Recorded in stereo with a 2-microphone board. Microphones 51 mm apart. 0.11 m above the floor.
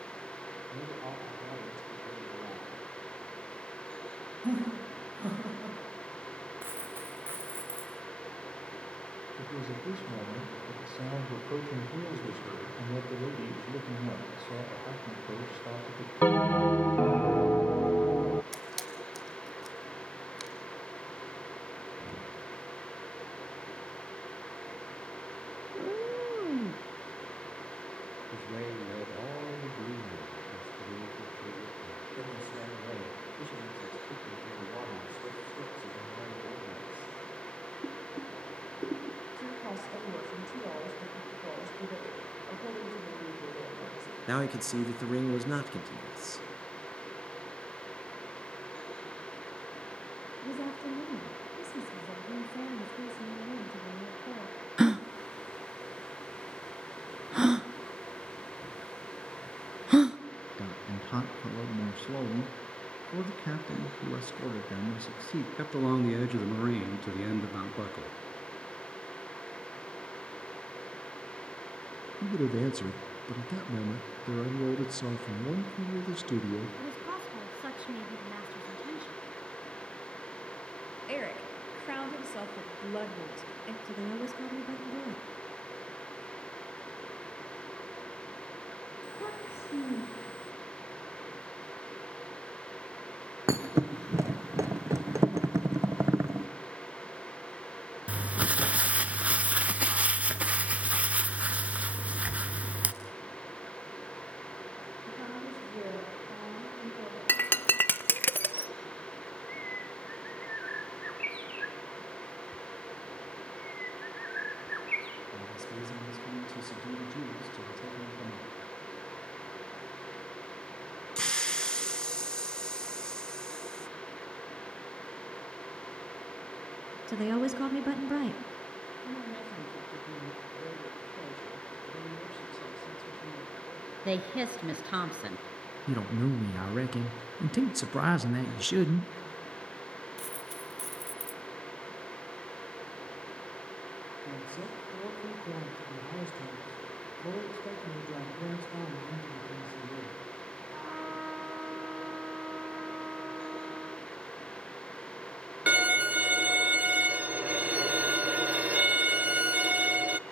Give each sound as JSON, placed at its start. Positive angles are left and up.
{"t": 0.7, "sound": "a man speaking", "side_deg": -75, "distance_m": 7.0}
{"t": 4.4, "sound": "laughter", "side_deg": -30, "distance_m": 5.5}
{"t": 6.6, "sound": "a dropped coin", "side_deg": -45, "distance_m": 4.5}
{"t": 9.4, "sound": "a man speaking", "side_deg": -20, "distance_m": 6.0}
{"t": 16.2, "sound": "a bell", "side_deg": 35, "distance_m": 0.5}
{"t": 18.5, "sound": "a camera shutter", "side_deg": 5, "distance_m": 2.5}
{"t": 22.0, "sound": "an explosion", "side_deg": -70, "distance_m": 4.0}
{"t": 25.7, "sound": "a cat meowing", "side_deg": -25, "distance_m": 0.5}
{"t": 28.3, "sound": "a man speaking", "side_deg": -40, "distance_m": 2.0}
{"t": 32.2, "sound": "a man speaking", "side_deg": -30, "distance_m": 8.0}
{"t": 37.8, "sound": "boiling", "side_deg": -25, "distance_m": 3.5}
{"t": 39.4, "sound": "a woman speaking", "side_deg": -10, "distance_m": 7.0}
{"t": 44.3, "sound": "a man speaking", "side_deg": 5, "distance_m": 1.1}
{"t": 50.4, "sound": "a woman speaking", "side_deg": 60, "distance_m": 2.5}
{"t": 54.8, "sound": "a gasp", "side_deg": -15, "distance_m": 0.7}
{"t": 60.6, "sound": "a man speaking", "side_deg": 25, "distance_m": 1.7}
{"t": 65.6, "sound": "a man speaking", "side_deg": 5, "distance_m": 1.6}
{"t": 72.2, "sound": "a man speaking", "side_deg": 10, "distance_m": 1.4}
{"t": 76.8, "sound": "a woman speaking", "side_deg": -25, "distance_m": 1.2}
{"t": 81.1, "sound": "a woman speaking", "side_deg": 15, "distance_m": 2.5}
{"t": 83.8, "sound": "a woman speaking", "side_deg": 0, "distance_m": 1.9}
{"t": 89.0, "sound": "a child speaking", "side_deg": 60, "distance_m": 6.5}
{"t": 93.5, "sound": "a thud", "side_deg": -90, "distance_m": 1.5}
{"t": 98.1, "sound": "crumpling", "side_deg": -30, "distance_m": 0.9}
{"t": 105.1, "sound": "a woman speaking", "side_deg": -70, "distance_m": 5.5}
{"t": 107.3, "sound": "breaking glass", "side_deg": 40, "distance_m": 0.7}
{"t": 109.5, "sound": "a bird", "side_deg": 25, "distance_m": 1.7}
{"t": 115.3, "sound": "a man speaking", "side_deg": 15, "distance_m": 4.5}
{"t": 121.2, "sound": "a hiss", "side_deg": 15, "distance_m": 0.9}
{"t": 127.1, "sound": "a woman speaking", "side_deg": -15, "distance_m": 1.5}
{"t": 129.0, "sound": "a woman speaking", "side_deg": 15, "distance_m": 4.0}
{"t": 134.1, "sound": "a woman speaking", "side_deg": -25, "distance_m": 1.5}
{"t": 135.9, "sound": "a man speaking", "side_deg": 5, "distance_m": 1.1}
{"t": 140.2, "sound": "a dropped coin", "side_deg": 0, "distance_m": 1.2}
{"t": 144.2, "sound": "a man speaking", "side_deg": 25, "distance_m": 5.5}
{"t": 150.7, "sound": "a trumpet", "side_deg": -20, "distance_m": 2.5}
{"t": 155.7, "sound": "a violin", "side_deg": -30, "distance_m": 0.6}